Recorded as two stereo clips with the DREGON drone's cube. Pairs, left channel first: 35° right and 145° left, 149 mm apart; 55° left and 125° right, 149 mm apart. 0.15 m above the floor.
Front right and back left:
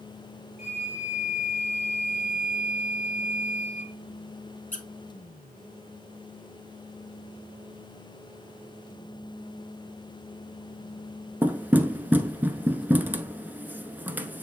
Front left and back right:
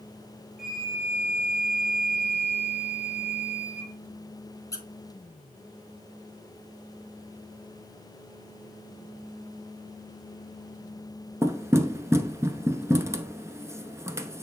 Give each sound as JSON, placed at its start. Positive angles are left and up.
{"t": 0.6, "sound": "a flute", "azimuth_deg": -40, "distance_m": 2.5}
{"t": 4.7, "sound": "a squeak", "azimuth_deg": -10, "distance_m": 0.7}
{"t": 11.4, "sound": "knocking", "azimuth_deg": -160, "distance_m": 0.7}